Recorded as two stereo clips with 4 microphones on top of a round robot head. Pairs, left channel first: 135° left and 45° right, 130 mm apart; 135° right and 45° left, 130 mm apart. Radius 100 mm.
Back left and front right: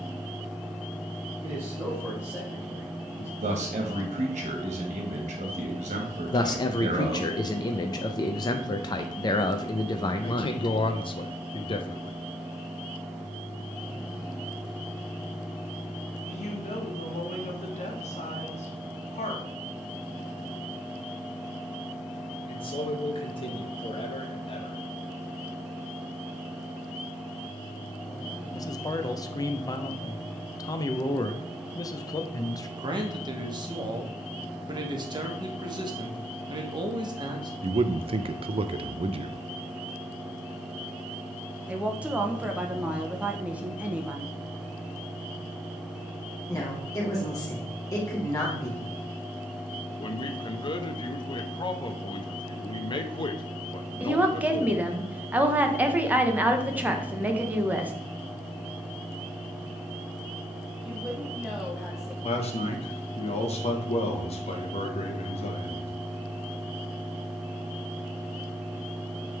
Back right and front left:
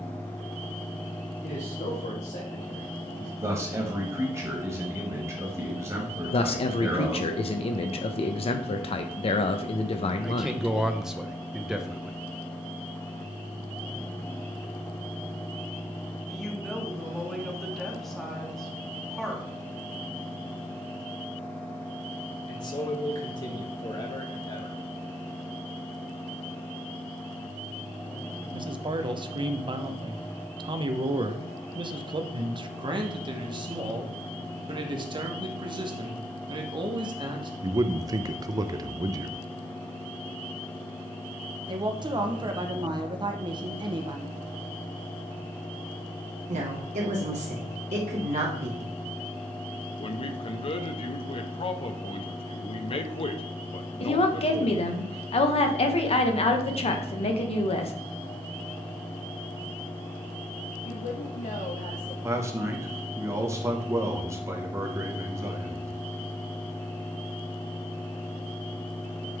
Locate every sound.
1.4 s a man speaking: 120° right, 4 m; by 3.3 s 135° right, 4 m
3.4 s a man speaking: 20° right, 1.4 m
6.3 s a man speaking: 170° right, 0.6 m
10.2 s a man speaking: 130° left, 0.7 m
16.3 s a woman speaking: 135° left, 1.5 m
22.5 s a man speaking: 175° left, 1.2 m
28.5 s a man speaking: 80° left, 0.8 m
32.8 s a man speaking: straight ahead, 1.2 m
37.6 s a man speaking: 10° right, 0.5 m
41.7 s a woman speaking: 25° left, 1.0 m
46.5 s a woman speaking: 70° left, 2 m
50.0 s a man speaking: 175° right, 0.8 m
54.0 s a woman speaking: 120° right, 1.1 m
60.8 s a woman speaking: 130° right, 1.0 m
62.2 s a man speaking: 110° left, 1.2 m